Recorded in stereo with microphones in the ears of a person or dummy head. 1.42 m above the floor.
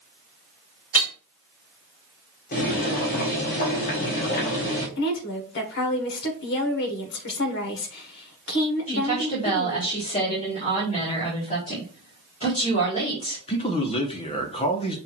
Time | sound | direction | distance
0.9 | hammering | 30° left (ahead or behind) | 3.5 m
2.5 | boiling | 40° left (ahead or behind) | 1.2 m
5.0 | a woman speaking | 55° left (ahead or behind) | 1.0 m
8.9 | a woman speaking | 30° left (ahead or behind) | 1.5 m
13.5 | a man speaking | 25° left (ahead or behind) | 0.8 m